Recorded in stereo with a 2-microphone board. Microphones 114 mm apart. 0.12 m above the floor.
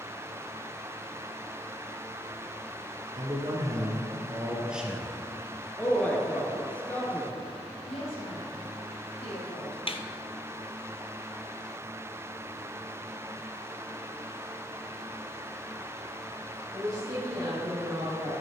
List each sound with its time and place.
3.2 s a man speaking: 35° right (ahead or behind), 1.7 m; by 5.2 s centre (ahead or behind), 1.7 m
5.8 s a man speaking: 15° left (ahead or behind), 1.6 m
7.9 s a woman speaking: 60° left (ahead or behind), 3.5 m
9.9 s a snare drum: 55° left (ahead or behind), 0.7 m
16.7 s a woman speaking: 35° right (ahead or behind), 4 m